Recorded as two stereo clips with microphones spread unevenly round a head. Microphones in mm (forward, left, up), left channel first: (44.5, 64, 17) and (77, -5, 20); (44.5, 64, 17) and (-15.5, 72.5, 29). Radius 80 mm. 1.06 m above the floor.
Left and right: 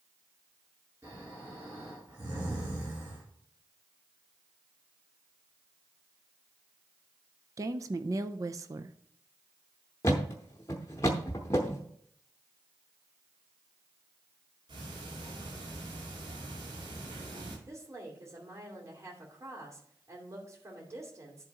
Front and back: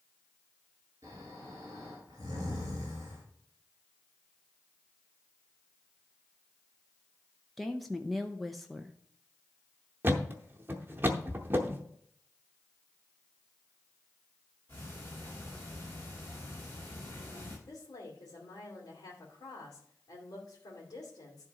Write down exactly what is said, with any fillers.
James McNeill Whistler. This lake is a mile and a half across and looks from a distance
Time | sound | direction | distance
1.0 | snoring | 130° right | 3.5 m
7.6 | a woman speaking | 85° right | 0.5 m
10.0 | a thud | 165° left | 0.8 m
14.7 | ticking | 85° right | 3.5 m
17.7 | a woman speaking | 20° right | 2.5 m